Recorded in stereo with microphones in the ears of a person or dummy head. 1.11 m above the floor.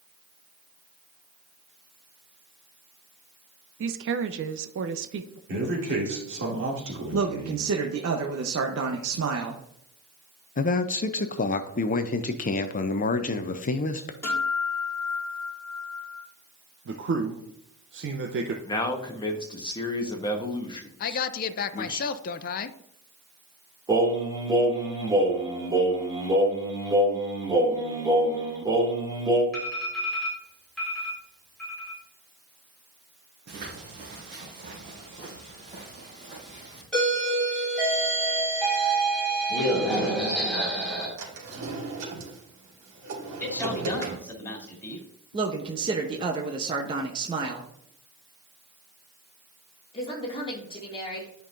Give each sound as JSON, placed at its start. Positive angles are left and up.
{"t": 3.8, "sound": "a woman speaking", "side_deg": -55, "distance_m": 0.6}
{"t": 5.5, "sound": "a man speaking", "side_deg": -60, "distance_m": 2.5}
{"t": 7.1, "sound": "a man speaking", "side_deg": -75, "distance_m": 0.8}
{"t": 10.6, "sound": "a man speaking", "side_deg": 40, "distance_m": 0.6}
{"t": 14.2, "sound": "a guitar", "side_deg": 15, "distance_m": 3.5}
{"t": 16.9, "sound": "a man speaking", "side_deg": -55, "distance_m": 0.6}
{"t": 18.6, "sound": "a man speaking", "side_deg": 25, "distance_m": 1.1}
{"t": 21.0, "sound": "a woman speaking", "side_deg": 45, "distance_m": 0.6}
{"t": 23.9, "sound": "singing", "side_deg": -20, "distance_m": 2.5}
{"t": 29.5, "sound": "an alarm", "side_deg": 5, "distance_m": 4.0}
{"t": 33.5, "sound": "footsteps", "side_deg": -50, "distance_m": 2.5}
{"t": 36.9, "sound": "a doorbell", "side_deg": 5, "distance_m": 4.0}
{"t": 41.2, "sound": "a drawer", "side_deg": -80, "distance_m": 2.5}
{"t": 43.4, "sound": "a man speaking", "side_deg": 15, "distance_m": 2.5}
{"t": 45.3, "sound": "a man speaking", "side_deg": -25, "distance_m": 0.7}
{"t": 49.9, "sound": "a woman speaking", "side_deg": 30, "distance_m": 2.0}